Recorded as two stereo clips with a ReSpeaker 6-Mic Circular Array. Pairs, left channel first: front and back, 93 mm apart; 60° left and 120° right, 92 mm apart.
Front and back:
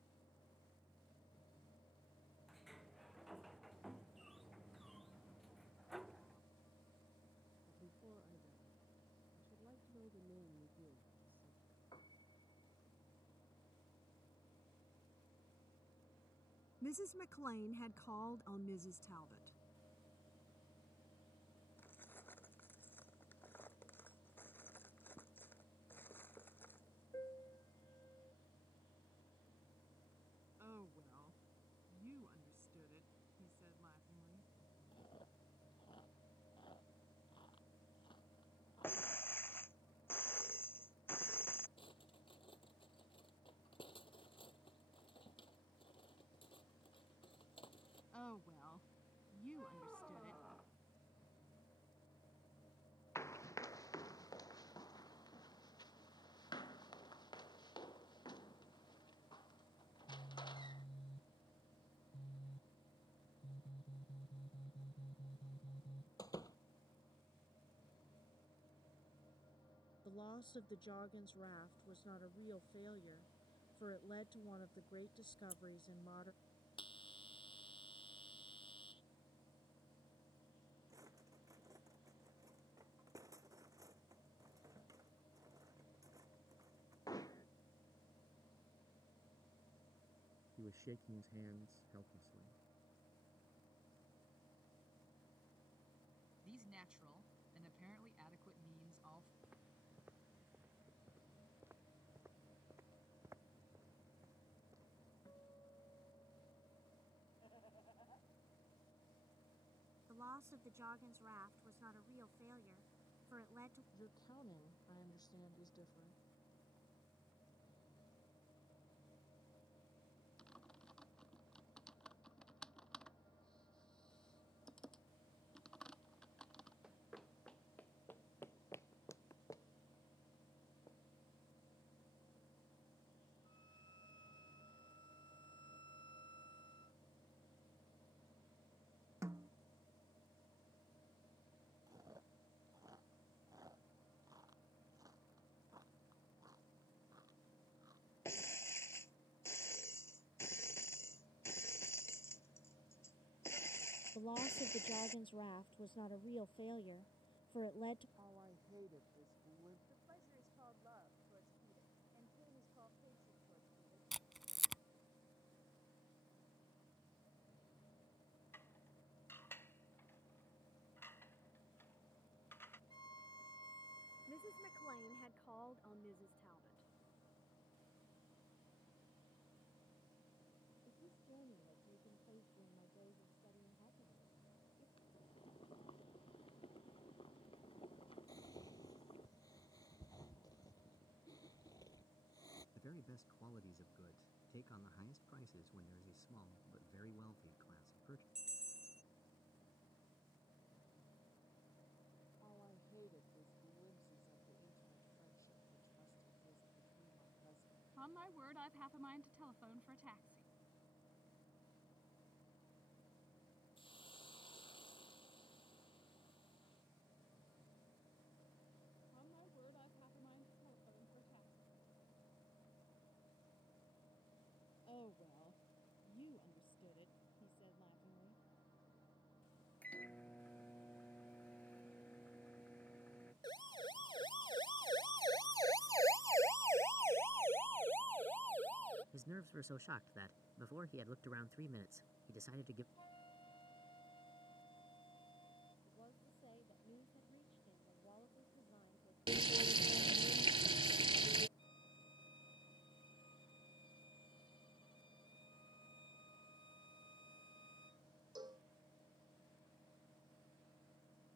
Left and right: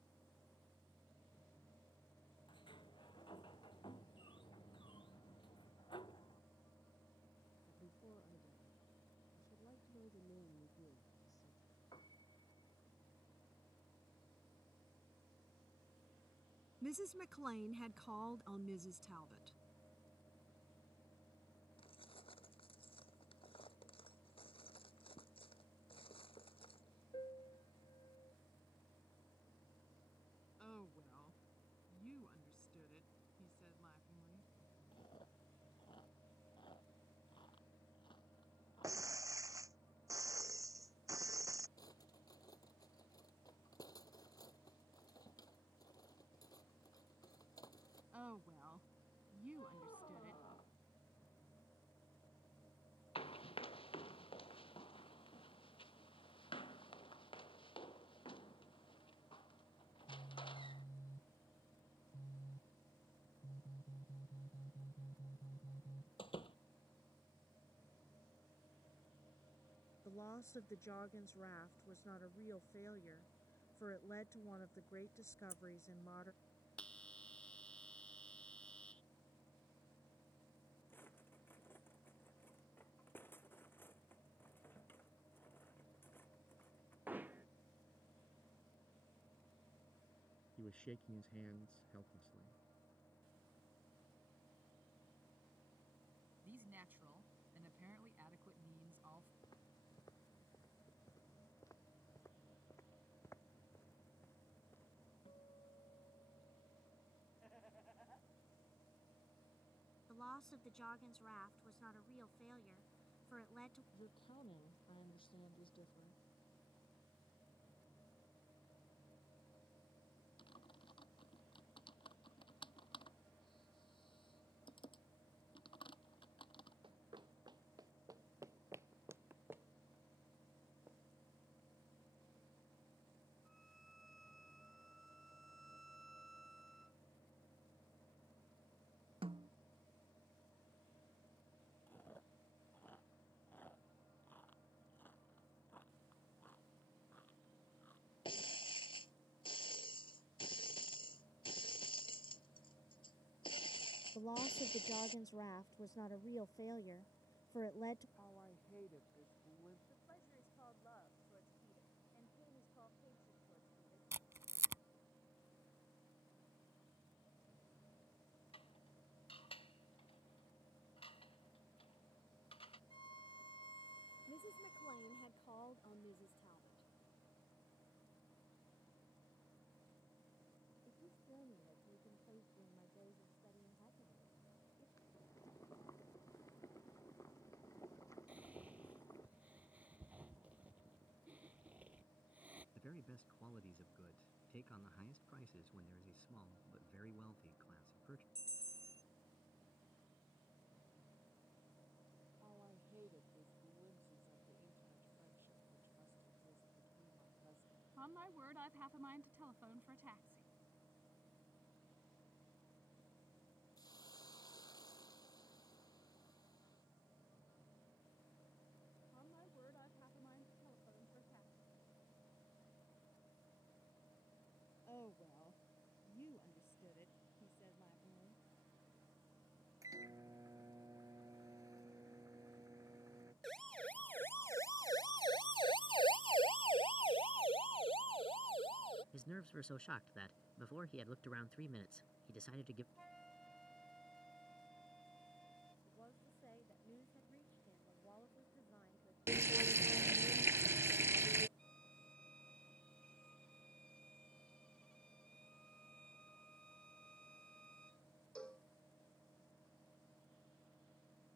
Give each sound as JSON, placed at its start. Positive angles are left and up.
{"t": 2.5, "sound": "a sliding door", "azimuth_deg": 90}
{"t": 7.7, "sound": "a woman speaking", "azimuth_deg": 110}
{"t": 11.9, "sound": "a piano", "azimuth_deg": 30}
{"t": 16.8, "sound": "a woman speaking", "azimuth_deg": -35}
{"t": 21.8, "sound": "keys jangling", "azimuth_deg": 70}
{"t": 27.1, "sound": "a piano", "azimuth_deg": 50}
{"t": 30.6, "sound": "a woman speaking", "azimuth_deg": 135}
{"t": 34.9, "sound": "chewing", "azimuth_deg": 30}
{"t": 38.8, "sound": "breaking glass", "azimuth_deg": -65}
{"t": 41.8, "sound": "a drawer", "azimuth_deg": 15}
{"t": 48.1, "sound": "a woman speaking", "azimuth_deg": -65}
{"t": 49.5, "sound": "a squeak", "azimuth_deg": 90}
{"t": 53.1, "sound": "running footsteps", "azimuth_deg": 60}
{"t": 59.9, "sound": "a phone buzzing", "azimuth_deg": 5}
{"t": 66.2, "sound": "a door slam", "azimuth_deg": 45}
{"t": 70.0, "sound": "a woman speaking", "azimuth_deg": 5}
{"t": 75.3, "sound": "scissors", "azimuth_deg": -5}
{"t": 76.8, "sound": "a bell", "azimuth_deg": -20}
{"t": 80.9, "sound": "a drawer", "azimuth_deg": 130}
{"t": 87.1, "sound": "hammering", "azimuth_deg": -50}
{"t": 90.6, "sound": "a man speaking", "azimuth_deg": 135}
{"t": 96.4, "sound": "a man speaking", "azimuth_deg": -120}
{"t": 99.4, "sound": "footsteps", "azimuth_deg": 105}
{"t": 105.2, "sound": "a guitar", "azimuth_deg": 45}
{"t": 107.4, "sound": "laughter", "azimuth_deg": -25}
{"t": 110.1, "sound": "a woman speaking", "azimuth_deg": 140}
{"t": 113.9, "sound": "a woman speaking", "azimuth_deg": 40}
{"t": 120.4, "sound": "typing on a keyboard", "azimuth_deg": 80}
{"t": 126.8, "sound": "running footsteps", "azimuth_deg": -100}
{"t": 133.4, "sound": "a violin", "azimuth_deg": -30}
{"t": 139.2, "sound": "a snare drum", "azimuth_deg": -125}
{"t": 141.9, "sound": "chewing", "azimuth_deg": 130}
{"t": 148.2, "sound": "breaking glass", "azimuth_deg": 60}
{"t": 154.2, "sound": "a woman speaking", "azimuth_deg": 15}
{"t": 158.2, "sound": "a woman speaking", "azimuth_deg": 130}
{"t": 159.9, "sound": "a woman speaking", "azimuth_deg": 125}
{"t": 164.1, "sound": "a camera shutter", "azimuth_deg": -90}
{"t": 168.5, "sound": "dishes clattering", "azimuth_deg": 65}
{"t": 172.9, "sound": "a violin", "azimuth_deg": 35}
{"t": 174.3, "sound": "a woman speaking", "azimuth_deg": 75}
{"t": 180.8, "sound": "a woman speaking", "azimuth_deg": 0}
{"t": 185.0, "sound": "boiling", "azimuth_deg": 5}
{"t": 188.3, "sound": "whispering", "azimuth_deg": -45}
{"t": 192.8, "sound": "a man speaking", "azimuth_deg": -10}
{"t": 198.3, "sound": "a bell", "azimuth_deg": 100}
{"t": 202.4, "sound": "a woman speaking", "azimuth_deg": -55}
{"t": 208.0, "sound": "a woman speaking", "azimuth_deg": -135}
{"t": 213.8, "sound": "a hiss", "azimuth_deg": 15}
{"t": 219.1, "sound": "a woman speaking", "azimuth_deg": 5}
{"t": 224.8, "sound": "a woman speaking", "azimuth_deg": 0}
{"t": 229.8, "sound": "a microwave", "azimuth_deg": -75}
{"t": 233.4, "sound": "a siren", "azimuth_deg": -25}
{"t": 239.1, "sound": "a man speaking", "azimuth_deg": 135}
{"t": 242.9, "sound": "a flute", "azimuth_deg": -25}
{"t": 245.8, "sound": "a woman speaking", "azimuth_deg": -10}
{"t": 249.3, "sound": "frying", "azimuth_deg": 180}
{"t": 251.6, "sound": "a violin", "azimuth_deg": -20}
{"t": 258.4, "sound": "a cowbell", "azimuth_deg": 140}